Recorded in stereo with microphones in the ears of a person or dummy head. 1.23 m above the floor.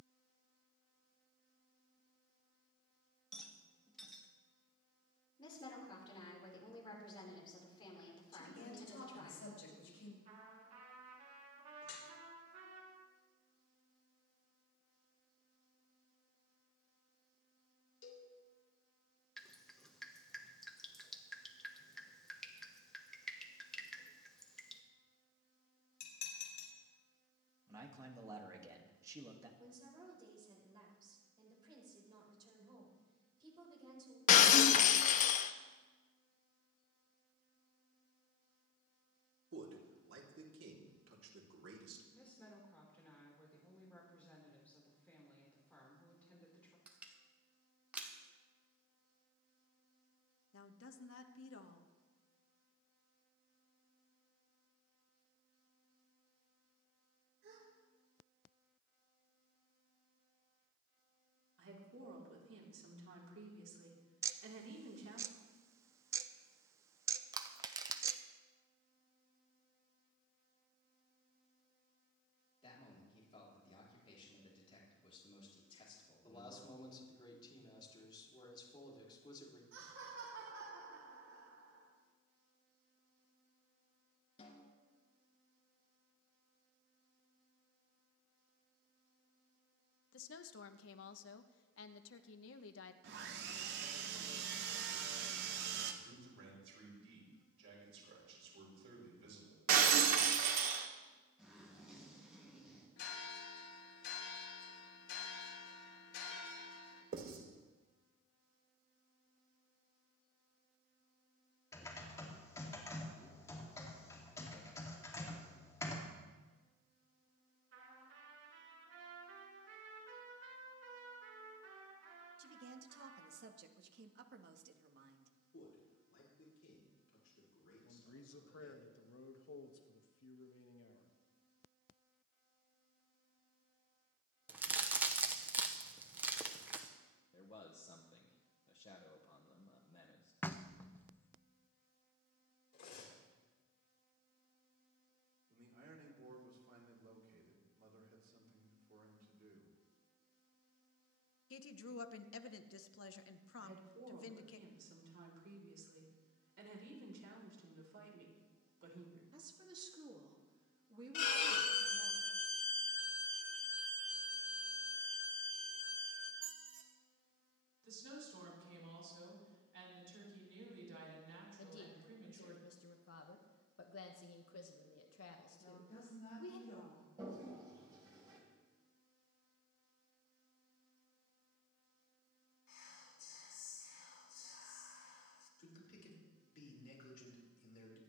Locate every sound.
3.3 s a rattle: centre (ahead or behind), 2 m
5.4 s a woman speaking: 25° left (ahead or behind), 4.5 m
8.3 s a woman speaking: 85° left, 6 m
10.2 s a trumpet: 40° right (ahead or behind), 8 m
11.8 s dripping: 85° left, 3 m
18.0 s a cowbell: 65° left (ahead or behind), 2 m
19.4 s dripping: centre (ahead or behind), 1.5 m
26.0 s dishes clattering: 80° left, 3 m
27.7 s a man speaking: 20° right (ahead or behind), 1.9 m
29.6 s a woman speaking: 30° right (ahead or behind), 4.5 m
34.3 s breaking glass: 50° left (ahead or behind), 0.7 m
39.5 s a man speaking: 85° right, 3 m
42.1 s a woman speaking: 5° left (ahead or behind), 4 m
46.9 s crushing: 10° right (ahead or behind), 1.7 m
50.5 s a woman speaking: 75° left (ahead or behind), 1.3 m
57.4 s a gasp: 70° right (ahead or behind), 6.5 m
61.6 s a woman speaking: 85° right, 4 m
64.2 s ticking: 20° right (ahead or behind), 0.7 m
67.3 s crushing: 20° right (ahead or behind), 0.7 m
72.6 s a man speaking: 30° left (ahead or behind), 3.5 m
76.2 s a man speaking: 25° left (ahead or behind), 3 m
79.7 s laughter: 75° right (ahead or behind), 3 m
84.4 s a snare drum: 40° left (ahead or behind), 3 m
90.1 s a woman speaking: 85° left, 0.9 m
93.0 s sawing: 70° right (ahead or behind), 1.8 m
96.0 s a man speaking: 85° right, 6 m
99.7 s breaking glass: 55° right (ahead or behind), 1.6 m
101.4 s a zipper: 5° right (ahead or behind), 5 m
103.0 s a bell: 85° left, 3.5 m
107.1 s writing: 55° right (ahead or behind), 2.5 m
111.7 s typing on a keyboard: 15° left (ahead or behind), 2.5 m
117.7 s a trumpet: 80° right, 6 m
122.4 s a woman speaking: 65° right (ahead or behind), 1.4 m
125.5 s a man speaking: 75° left (ahead or behind), 3.5 m
127.8 s a man speaking: 80° left, 1.4 m
134.5 s a crack: 10° right (ahead or behind), 0.8 m
137.3 s a man speaking: 30° left (ahead or behind), 0.9 m
140.4 s knocking: 10° left (ahead or behind), 0.6 m
142.7 s cutlery clinking: 65° left (ahead or behind), 2 m
145.5 s a man speaking: 55° right (ahead or behind), 3.5 m
151.5 s a woman speaking: 70° left (ahead or behind), 0.9 m
153.6 s a woman speaking: 65° right (ahead or behind), 4 m
159.3 s a woman speaking: 30° right (ahead or behind), 2.5 m
161.1 s a violin: 65° left (ahead or behind), 4.5 m
166.4 s a squeak: 50° right (ahead or behind), 1.3 m
167.8 s a woman speaking: 80° right, 7 m
171.6 s a woman speaking: 75° left (ahead or behind), 1.2 m
175.6 s a woman speaking: 45° left (ahead or behind), 6.5 m
177.2 s a toilet flushing: 20° right (ahead or behind), 4 m
182.7 s whispering: 70° left (ahead or behind), 2 m
185.6 s a man speaking: 50° left (ahead or behind), 5 m